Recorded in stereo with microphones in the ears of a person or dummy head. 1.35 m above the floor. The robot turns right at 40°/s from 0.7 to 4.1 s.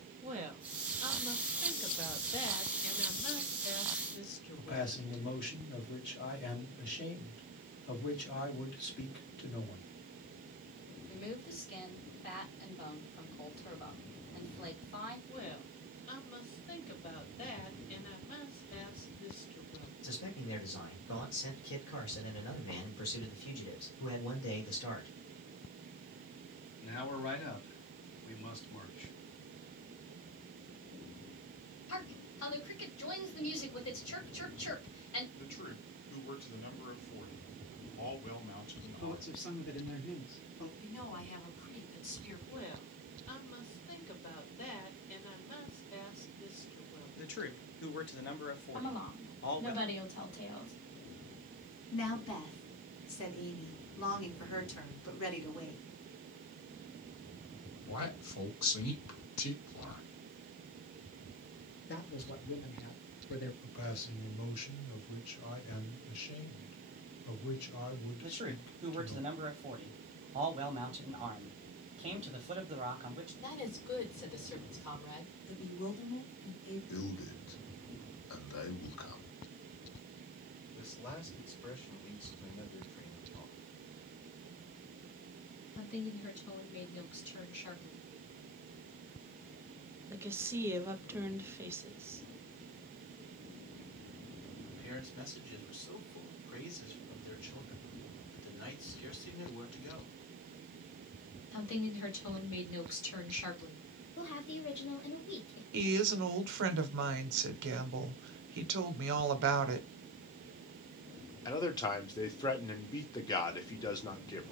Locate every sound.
0.2 s a woman speaking: 40° right, 0.7 m; by 5.4 s 100° left, 0.7 m
4.6 s a man speaking: 60° left (ahead or behind), 1.6 m
11.1 s a woman speaking: 50° left (ahead or behind), 1.6 m
15.3 s a woman speaking: 35° left (ahead or behind), 1.6 m
20.0 s a man speaking: 75° left (ahead or behind), 1.5 m
26.8 s a man speaking: 30° left (ahead or behind), 1.6 m
31.9 s a woman speaking: 75° left (ahead or behind), 1.9 m
35.4 s a man speaking: 45° left (ahead or behind), 1.2 m
39.0 s a man speaking: 70° left (ahead or behind), 2.5 m
40.8 s a woman speaking: 65° left (ahead or behind), 3 m
42.5 s a woman speaking: 40° left (ahead or behind), 1.6 m
47.2 s a man speaking: 55° left (ahead or behind), 0.7 m
48.7 s a woman speaking: 55° left (ahead or behind), 2.5 m
51.9 s a woman speaking: 70° left (ahead or behind), 2.5 m
57.9 s a man speaking: 90° left, 1.4 m
61.9 s a man speaking: 45° left (ahead or behind), 0.8 m
63.6 s a man speaking: 80° left, 1.1 m
68.2 s a man speaking: 25° right (ahead or behind), 0.6 m
73.4 s a woman speaking: 55° left (ahead or behind), 2.5 m
75.5 s a woman speaking: 55° left (ahead or behind), 1.4 m
76.9 s a man speaking: 80° left, 0.9 m
80.7 s a man speaking: 55° left (ahead or behind), 2.5 m
85.7 s a woman speaking: 35° left (ahead or behind), 2 m
90.1 s a woman speaking: 10° right (ahead or behind), 0.5 m
94.7 s a man speaking: 70° left (ahead or behind), 1.8 m
101.5 s a woman speaking: 70° left (ahead or behind), 1.6 m
104.2 s a woman speaking: 60° left (ahead or behind), 1.3 m
105.7 s a woman speaking: 60° right (ahead or behind), 0.6 m
111.5 s a man speaking: 20° left (ahead or behind), 0.6 m